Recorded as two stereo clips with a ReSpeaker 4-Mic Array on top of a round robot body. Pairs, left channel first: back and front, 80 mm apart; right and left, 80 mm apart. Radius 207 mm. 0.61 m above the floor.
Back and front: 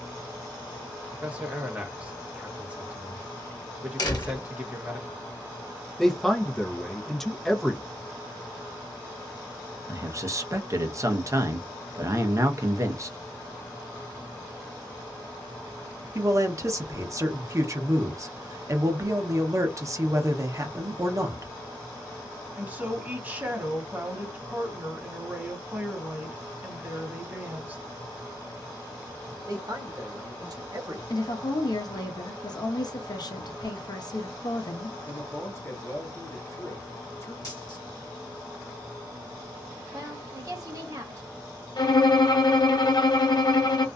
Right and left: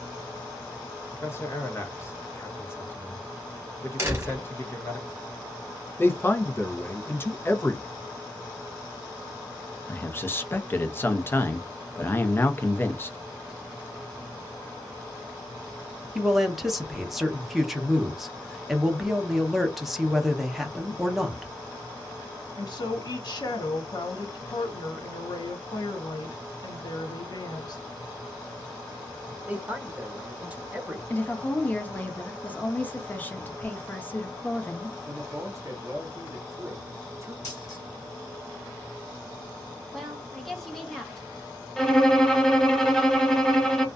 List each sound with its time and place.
1.1 s a man speaking: 65° right, 1.0 m
4.0 s a door slam: 150° left, 1.3 m
6.0 s a man speaking: 100° right, 0.9 m
9.9 s a man speaking: 35° right, 0.8 m
16.1 s a man speaking: 5° left, 1.0 m
22.6 s a woman speaking: 70° right, 1.3 m
29.5 s a man speaking: 25° left, 1.2 m
31.1 s a woman speaking: 155° right, 0.9 m
35.1 s a man speaking: 130° left, 1.3 m
37.4 s a dropped coin: 140° right, 1.2 m
39.9 s a woman speaking: 5° right, 0.9 m
41.8 s a violin: 175° right, 0.9 m